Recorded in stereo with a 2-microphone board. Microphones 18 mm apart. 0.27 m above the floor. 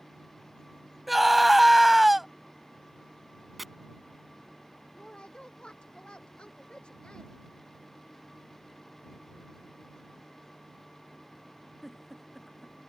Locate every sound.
1.1 s a scream: 10° right (ahead or behind)
3.6 s chopping: 10° right (ahead or behind)
4.9 s a woman speaking: 55° left (ahead or behind)
11.8 s a giggle: 5° left (ahead or behind)